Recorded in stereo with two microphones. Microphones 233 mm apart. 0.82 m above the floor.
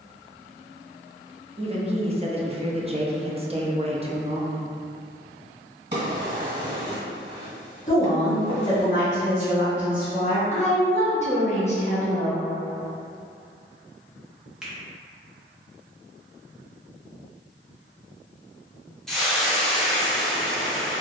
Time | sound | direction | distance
1.6 | a woman speaking | 30° right (ahead or behind) | 0.5 m
5.9 | a drawer | 50° right (ahead or behind) | 1.3 m
7.9 | a woman speaking | 30° left (ahead or behind) | 1.2 m
10.5 | a woman speaking | 30° left (ahead or behind) | 1.0 m
14.6 | a finger snap | centre (ahead or behind) | 0.9 m
19.1 | a hiss | centre (ahead or behind) | 1.1 m